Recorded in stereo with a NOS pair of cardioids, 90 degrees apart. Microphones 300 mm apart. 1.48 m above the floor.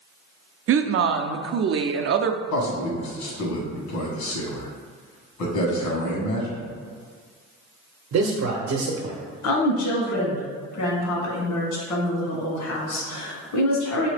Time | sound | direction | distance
0.7 | a woman speaking | 45° right | 0.5 m
2.5 | a man speaking | 65° left | 1.4 m
8.1 | a man speaking | 50° right | 0.8 m
9.4 | a woman speaking | 60° left | 1.3 m